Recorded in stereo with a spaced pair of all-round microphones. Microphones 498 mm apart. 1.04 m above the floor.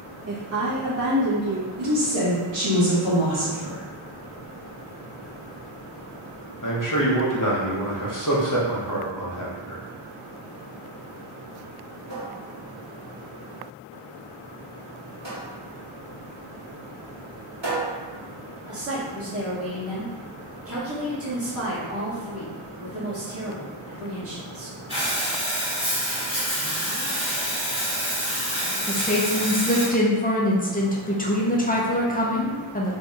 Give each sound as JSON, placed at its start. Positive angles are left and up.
{"t": 0.3, "sound": "a woman speaking", "side_deg": -35, "distance_m": 0.7}
{"t": 1.8, "sound": "a woman speaking", "side_deg": -65, "distance_m": 1.1}
{"t": 6.6, "sound": "a man speaking", "side_deg": 40, "distance_m": 0.8}
{"t": 12.1, "sound": "a cupboard door", "side_deg": -60, "distance_m": 1.3}
{"t": 18.7, "sound": "a woman speaking", "side_deg": -30, "distance_m": 1.0}
{"t": 24.9, "sound": "breathing", "side_deg": 65, "distance_m": 1.3}
{"t": 28.9, "sound": "a woman speaking", "side_deg": 20, "distance_m": 0.6}